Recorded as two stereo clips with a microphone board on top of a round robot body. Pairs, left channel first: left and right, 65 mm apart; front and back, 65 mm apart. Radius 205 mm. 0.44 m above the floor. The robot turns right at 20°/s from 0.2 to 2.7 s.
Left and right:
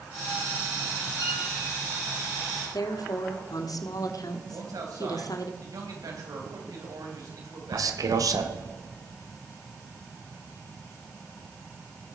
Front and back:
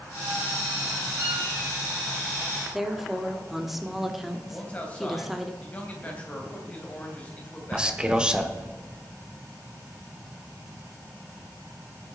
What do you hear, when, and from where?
1.2 s a violin: 125° left, 3.5 m; by 1.5 s 130° left, 3.5 m
2.7 s a woman speaking: 95° left, 1.6 m
4.5 s a man speaking: 70° right, 3.5 m
7.7 s a man speaking: 105° right, 1.6 m